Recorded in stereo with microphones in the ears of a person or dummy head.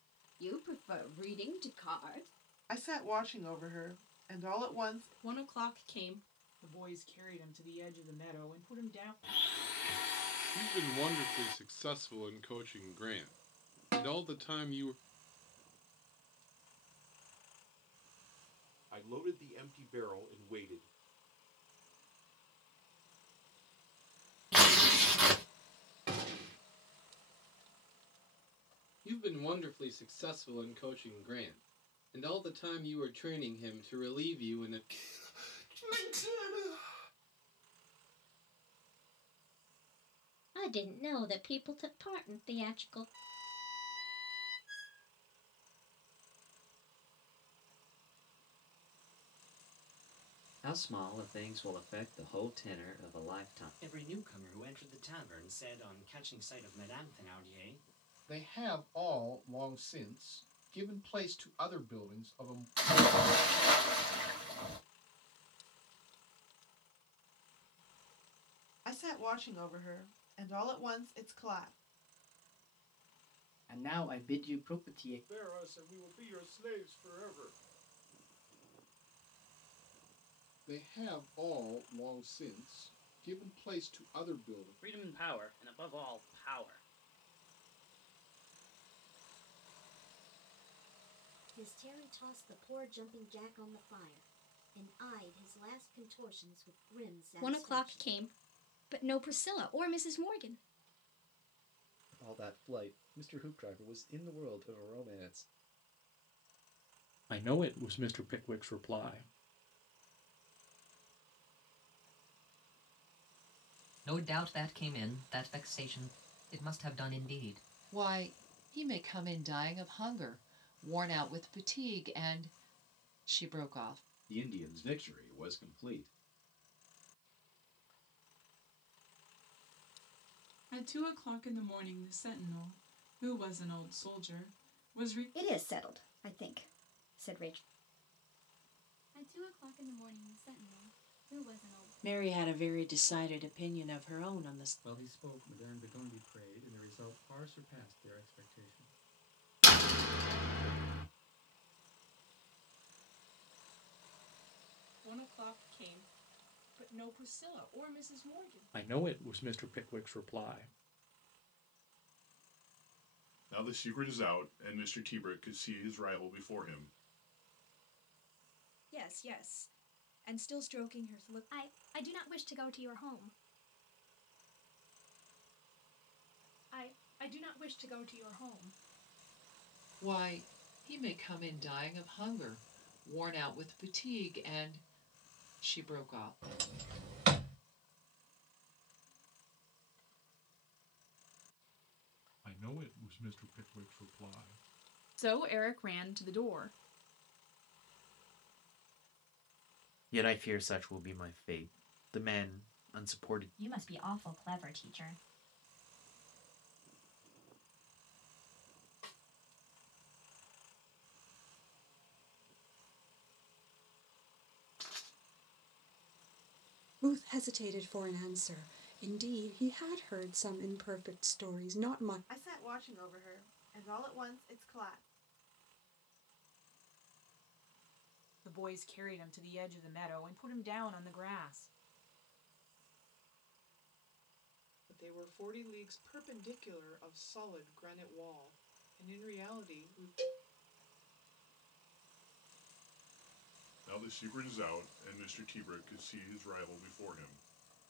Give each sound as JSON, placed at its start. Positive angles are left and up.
{"t": 0.4, "sound": "a woman speaking", "side_deg": 55, "distance_m": 0.7}
{"t": 2.7, "sound": "a woman speaking", "side_deg": 5, "distance_m": 1.1}
{"t": 5.2, "sound": "a woman speaking", "side_deg": 70, "distance_m": 1.0}
{"t": 6.6, "sound": "a woman speaking", "side_deg": 60, "distance_m": 0.9}
{"t": 9.2, "sound": "a blender", "side_deg": 45, "distance_m": 0.5}
{"t": 10.6, "sound": "a man speaking", "side_deg": 5, "distance_m": 0.5}
{"t": 13.9, "sound": "a snare drum", "side_deg": -45, "distance_m": 0.6}
{"t": 18.9, "sound": "a man speaking", "side_deg": -40, "distance_m": 0.7}
{"t": 24.5, "sound": "tearing paper", "side_deg": -5, "distance_m": 0.7}
{"t": 26.1, "sound": "a gunshot", "side_deg": -35, "distance_m": 0.5}
{"t": 29.1, "sound": "a man speaking", "side_deg": 55, "distance_m": 1.1}
{"t": 34.9, "sound": "a sneeze", "side_deg": -30, "distance_m": 1.5}
{"t": 40.5, "sound": "a woman speaking", "side_deg": 30, "distance_m": 0.7}
{"t": 43.1, "sound": "a violin", "side_deg": -10, "distance_m": 2.0}
{"t": 44.7, "sound": "a squeak", "side_deg": -5, "distance_m": 1.1}
{"t": 50.6, "sound": "a man speaking", "side_deg": 60, "distance_m": 1.0}
{"t": 53.8, "sound": "a man speaking", "side_deg": 5, "distance_m": 1.4}
{"t": 58.3, "sound": "a man speaking", "side_deg": -5, "distance_m": 1.9}
{"t": 62.8, "sound": "a splash", "side_deg": -35, "distance_m": 1.8}
{"t": 68.8, "sound": "a woman speaking", "side_deg": 35, "distance_m": 1.3}
{"t": 73.7, "sound": "a man speaking", "side_deg": 10, "distance_m": 0.9}
{"t": 75.3, "sound": "a man speaking", "side_deg": -15, "distance_m": 1.4}
{"t": 80.7, "sound": "a man speaking", "side_deg": 55, "distance_m": 0.9}
{"t": 84.8, "sound": "a man speaking", "side_deg": 15, "distance_m": 0.8}
{"t": 91.6, "sound": "a woman speaking", "side_deg": -50, "distance_m": 1.4}
{"t": 97.4, "sound": "a woman speaking", "side_deg": 50, "distance_m": 0.6}
{"t": 102.1, "sound": "a man speaking", "side_deg": -15, "distance_m": 0.6}
{"t": 107.3, "sound": "a man speaking", "side_deg": 20, "distance_m": 0.5}
{"t": 114.0, "sound": "a man speaking", "side_deg": 0, "distance_m": 2.0}
{"t": 117.9, "sound": "a woman speaking", "side_deg": -25, "distance_m": 0.7}
{"t": 124.3, "sound": "a man speaking", "side_deg": 65, "distance_m": 0.8}
{"t": 130.7, "sound": "a woman speaking", "side_deg": 60, "distance_m": 1.5}
{"t": 135.3, "sound": "a woman speaking", "side_deg": 20, "distance_m": 0.6}
{"t": 139.1, "sound": "a woman speaking", "side_deg": -10, "distance_m": 1.9}
{"t": 142.0, "sound": "a woman speaking", "side_deg": 45, "distance_m": 0.9}
{"t": 144.8, "sound": "a man speaking", "side_deg": 70, "distance_m": 1.2}
{"t": 149.6, "sound": "a door slam", "side_deg": 65, "distance_m": 0.9}
{"t": 155.0, "sound": "a woman speaking", "side_deg": -50, "distance_m": 0.9}
{"t": 158.7, "sound": "a man speaking", "side_deg": 15, "distance_m": 0.6}
{"t": 163.5, "sound": "a man speaking", "side_deg": 75, "distance_m": 1.0}
{"t": 168.9, "sound": "a woman speaking", "side_deg": 45, "distance_m": 0.7}
{"t": 171.5, "sound": "a woman speaking", "side_deg": 75, "distance_m": 0.7}
{"t": 176.7, "sound": "a woman speaking", "side_deg": 35, "distance_m": 1.1}
{"t": 180.0, "sound": "a woman speaking", "side_deg": 40, "distance_m": 1.1}
{"t": 186.4, "sound": "a sliding door", "side_deg": -40, "distance_m": 0.6}
{"t": 192.4, "sound": "a man speaking", "side_deg": 0, "distance_m": 2.0}
{"t": 195.2, "sound": "a woman speaking", "side_deg": 60, "distance_m": 0.6}
{"t": 200.1, "sound": "a man speaking", "side_deg": 45, "distance_m": 0.5}
{"t": 203.6, "sound": "a woman speaking", "side_deg": -5, "distance_m": 2.0}
{"t": 209.0, "sound": "a snare drum", "side_deg": 30, "distance_m": 1.2}
{"t": 214.8, "sound": "crushing", "side_deg": 5, "distance_m": 1.3}
{"t": 217.0, "sound": "a woman speaking", "side_deg": -25, "distance_m": 0.5}
{"t": 222.3, "sound": "a woman speaking", "side_deg": 10, "distance_m": 1.6}
{"t": 228.4, "sound": "a woman speaking", "side_deg": 65, "distance_m": 0.5}
{"t": 234.9, "sound": "a woman speaking", "side_deg": 35, "distance_m": 1.2}
{"t": 240.2, "sound": "a cowbell", "side_deg": -40, "distance_m": 1.4}
{"t": 243.9, "sound": "a man speaking", "side_deg": 70, "distance_m": 0.9}